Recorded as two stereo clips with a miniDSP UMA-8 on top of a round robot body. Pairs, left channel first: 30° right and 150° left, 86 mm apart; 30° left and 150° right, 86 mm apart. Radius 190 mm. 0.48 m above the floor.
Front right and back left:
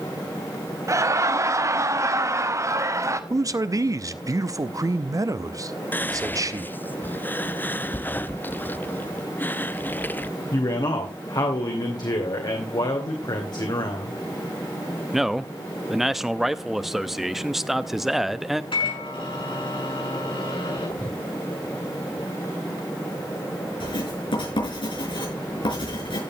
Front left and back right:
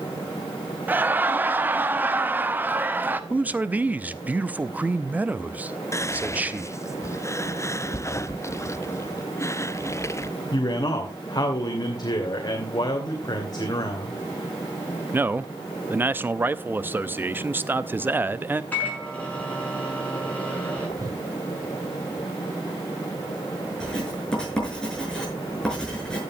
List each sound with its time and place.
0.9 s laughter: 160° left, 1.5 m
3.3 s a man speaking: 150° left, 1.0 m
5.9 s whispering: 20° left, 0.8 m
10.5 s a man speaking: 5° right, 2.5 m
15.1 s a man speaking: 130° right, 1.0 m
18.7 s a microwave: 40° right, 6.5 m
21.0 s a whoosh: 100° right, 4 m
23.8 s writing: 50° right, 6.5 m